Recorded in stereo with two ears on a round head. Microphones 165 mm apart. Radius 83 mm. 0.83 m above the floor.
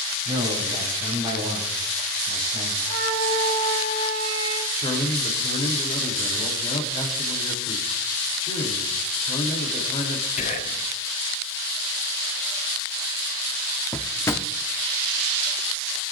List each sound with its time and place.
0.2 s a man speaking: 20° right (ahead or behind), 7 m
2.9 s a flute: 75° right (ahead or behind), 2.5 m
4.7 s a man speaking: 35° left (ahead or behind), 3.5 m
10.4 s whispering: 50° left (ahead or behind), 4.5 m
13.9 s a drawer: 15° left (ahead or behind), 0.8 m